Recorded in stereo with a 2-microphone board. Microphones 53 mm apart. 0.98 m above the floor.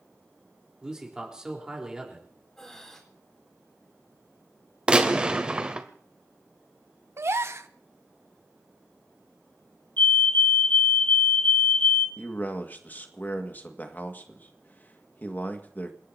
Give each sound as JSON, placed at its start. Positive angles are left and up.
{"t": 0.8, "sound": "a man speaking", "side_deg": -15, "distance_m": 4.0}
{"t": 2.6, "sound": "breathing", "side_deg": 10, "distance_m": 5.0}
{"t": 4.9, "sound": "a gunshot", "side_deg": -20, "distance_m": 1.6}
{"t": 7.2, "sound": "a gasp", "side_deg": -55, "distance_m": 0.9}
{"t": 10.0, "sound": "a fire alarm", "side_deg": 35, "distance_m": 1.5}
{"t": 12.2, "sound": "a man speaking", "side_deg": 35, "distance_m": 1.8}